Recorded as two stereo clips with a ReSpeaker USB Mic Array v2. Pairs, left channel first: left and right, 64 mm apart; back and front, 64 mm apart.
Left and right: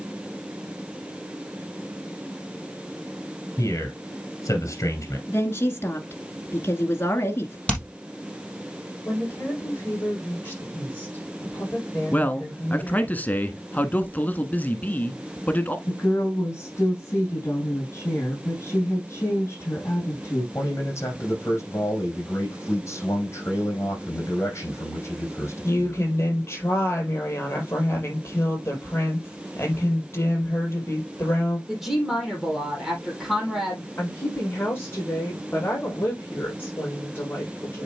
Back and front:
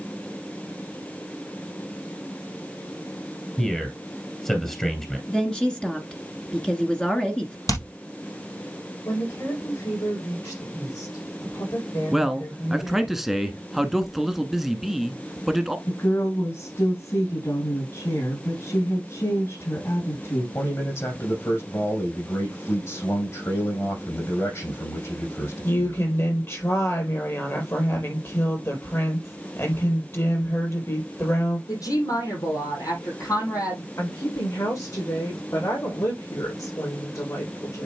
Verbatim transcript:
Here, said the strange man. Then she stopped, because he was already... When the cabin fever reached the east, the puppet van... Well, I've tried to say, how doth the little busy bee, but it all... The girl was still seated on her chair, but she had changed her attitude. Twenty minutes after the first volley, the great fleet swung trailing off in the direction from which it had first appeared. You can then try Mariana for having killed the prince and condemn her to be thrown. The G minor ballade after Conrad... I'm keeping house today, but I don't live here, explained the delightful gentleman.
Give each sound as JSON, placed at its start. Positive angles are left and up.
{"t": 3.6, "sound": "a man speaking", "azimuth_deg": 110, "distance_m": 2.0}
{"t": 5.3, "sound": "a woman speaking", "azimuth_deg": 110, "distance_m": 1.3}
{"t": 7.7, "sound": "hammering", "azimuth_deg": 160, "distance_m": 3.5}
{"t": 9.1, "sound": "a woman speaking", "azimuth_deg": 155, "distance_m": 7.0}
{"t": 12.1, "sound": "a man speaking", "azimuth_deg": 80, "distance_m": 1.1}
{"t": 15.9, "sound": "a woman speaking", "azimuth_deg": 135, "distance_m": 5.0}
{"t": 20.6, "sound": "a man speaking", "azimuth_deg": 140, "distance_m": 4.5}
{"t": 25.6, "sound": "a woman speaking", "azimuth_deg": 140, "distance_m": 4.0}
{"t": 31.7, "sound": "a woman speaking", "azimuth_deg": -175, "distance_m": 4.5}
{"t": 34.0, "sound": "a woman speaking", "azimuth_deg": 150, "distance_m": 6.0}